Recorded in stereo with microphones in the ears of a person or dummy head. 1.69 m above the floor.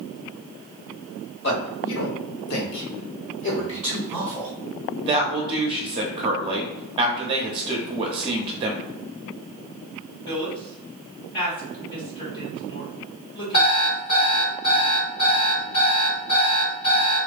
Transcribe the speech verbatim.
But you don't think it would be too awful? That will do, she said curtly, after they had stood for what seemed to them. Phyllis? Asked Mister Dinsmore, looking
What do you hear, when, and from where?
1.4 s a man speaking: 50° left (ahead or behind), 1.1 m; by 4.5 s 20° left (ahead or behind), 1.5 m
5.0 s a woman speaking: 30° right (ahead or behind), 0.6 m
10.2 s a woman speaking: 45° left (ahead or behind), 1.0 m
13.5 s an alarm clock: 45° left (ahead or behind), 2.0 m